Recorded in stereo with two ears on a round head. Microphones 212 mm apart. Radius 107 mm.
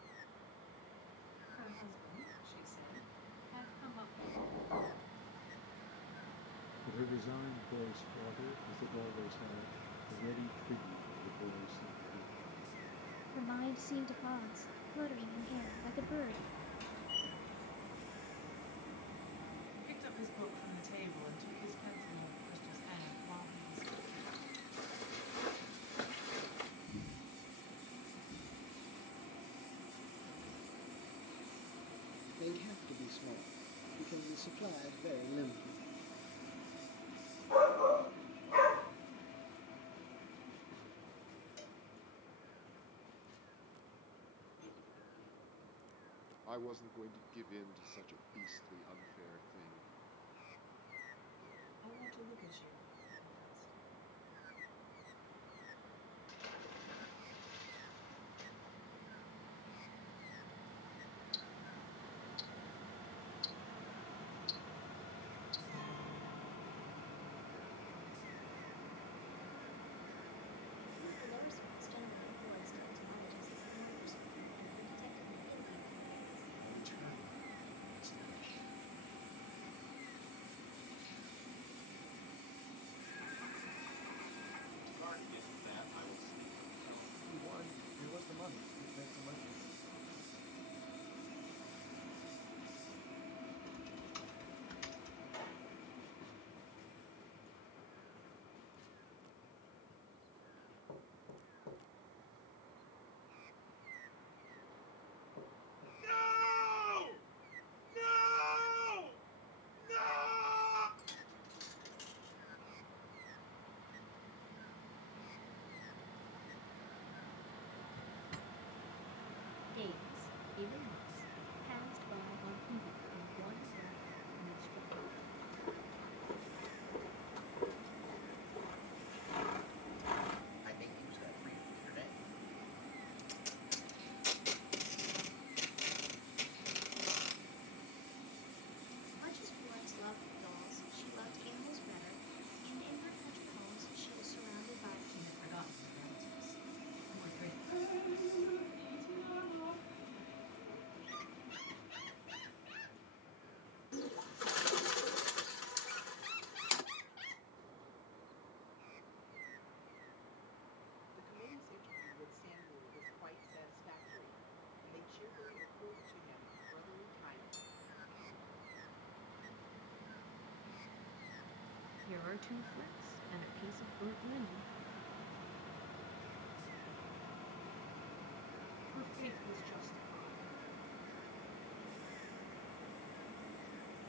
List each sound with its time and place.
1.6 s a woman speaking: 85° left, 5 m
4.2 s knocking: 85° left, 3 m
6.8 s a man speaking: 50° left (ahead or behind), 0.6 m
13.3 s a woman speaking: 35° left (ahead or behind), 1.1 m
15.4 s a door slam: 40° left (ahead or behind), 2.5 m
19.7 s a woman speaking: 80° left, 4.5 m
23.8 s a zipper: 45° left (ahead or behind), 3 m
26.9 s breathing: 80° left, 5.5 m
32.4 s a man speaking: 40° left (ahead or behind), 1.3 m
37.5 s a shout: 40° left (ahead or behind), 2 m
41.6 s a cowbell: 50° left (ahead or behind), 2.5 m
44.6 s cutlery clinking: 85° left, 4 m
46.5 s a man speaking: 5° right (ahead or behind), 0.6 m
51.8 s a woman speaking: 75° left (ahead or behind), 4.5 m
56.3 s a splash: 60° left (ahead or behind), 3 m
61.3 s ticking: 60° left (ahead or behind), 1.1 m
65.7 s a guitar: 80° left, 4 m
71.0 s a woman speaking: 80° left, 4 m
76.6 s a man speaking: 80° left, 3.5 m
83.0 s singing: 80° left, 2.5 m
84.8 s a man speaking: 80° left, 6 m
87.2 s a man speaking: 5° right (ahead or behind), 1.4 m
93.6 s typing on a keyboard: 85° left, 3 m
95.3 s a gunshot: 15° left (ahead or behind), 1.1 m
100.9 s knocking: 80° left, 3 m
106.0 s a scream: 30° left (ahead or behind), 1.9 m
111.0 s a dropped coin: 85° left, 5 m
118.0 s a drawer: 35° right (ahead or behind), 1.0 m
119.7 s a woman speaking: 45° right (ahead or behind), 0.7 m
124.9 s breathing: 25° left (ahead or behind), 1.9 m
130.6 s a man speaking: 75° left (ahead or behind), 7 m
133.2 s tape being pulled: 30° left (ahead or behind), 1.8 m
139.2 s a woman speaking: 70° left (ahead or behind), 3.5 m
145.1 s a woman speaking: 80° left, 4 m
147.7 s dripping: 75° left (ahead or behind), 4.5 m
151.0 s a squeak: 80° left, 5.5 m
153.9 s a bird: 60° left (ahead or behind), 1.1 m
155.8 s a squeak: 65° left (ahead or behind), 1.4 m
161.2 s a woman speaking: 25° left (ahead or behind), 1.8 m
167.5 s a chime: 80° left, 6.5 m
172.1 s a woman speaking: 50° right (ahead or behind), 0.6 m
178.9 s a woman speaking: 80° left, 6 m